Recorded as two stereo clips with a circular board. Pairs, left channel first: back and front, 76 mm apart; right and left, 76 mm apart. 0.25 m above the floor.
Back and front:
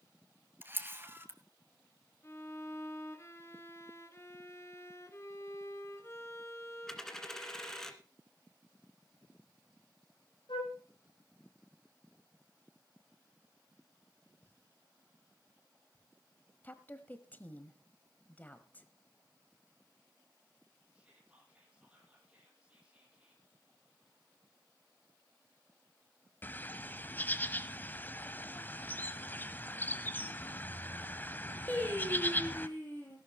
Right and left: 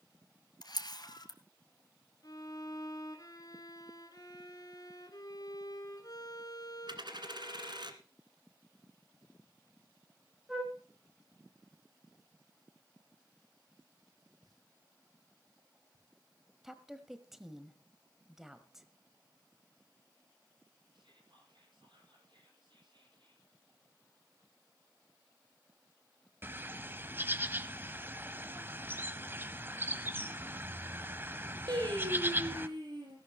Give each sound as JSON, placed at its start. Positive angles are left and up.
{"t": 0.6, "sound": "a camera shutter", "azimuth_deg": -60, "distance_m": 1.7}
{"t": 2.2, "sound": "a violin", "azimuth_deg": -125, "distance_m": 2.0}
{"t": 6.9, "sound": "a dropped coin", "azimuth_deg": 100, "distance_m": 1.7}
{"t": 10.5, "sound": "a flute", "azimuth_deg": 175, "distance_m": 3.5}
{"t": 14.4, "sound": "a pop", "azimuth_deg": 120, "distance_m": 6.0}
{"t": 16.6, "sound": "a woman speaking", "azimuth_deg": 170, "distance_m": 1.2}
{"t": 20.9, "sound": "whispering", "azimuth_deg": 75, "distance_m": 7.5}
{"t": 26.4, "sound": "a bird", "azimuth_deg": 135, "distance_m": 1.1}
{"t": 31.7, "sound": "singing", "azimuth_deg": 115, "distance_m": 4.0}